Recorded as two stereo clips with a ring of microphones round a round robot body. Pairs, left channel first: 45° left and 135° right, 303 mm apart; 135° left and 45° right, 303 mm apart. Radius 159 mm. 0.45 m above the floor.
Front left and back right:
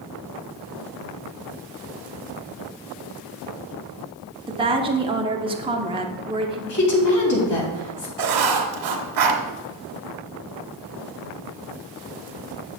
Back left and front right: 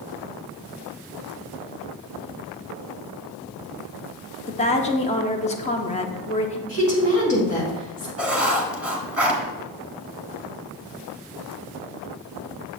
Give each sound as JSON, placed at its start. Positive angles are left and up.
{"t": 4.5, "sound": "a woman speaking", "azimuth_deg": 175, "distance_m": 0.8}
{"t": 6.7, "sound": "a woman speaking", "azimuth_deg": 70, "distance_m": 3.0}
{"t": 8.2, "sound": "writing", "azimuth_deg": -130, "distance_m": 1.2}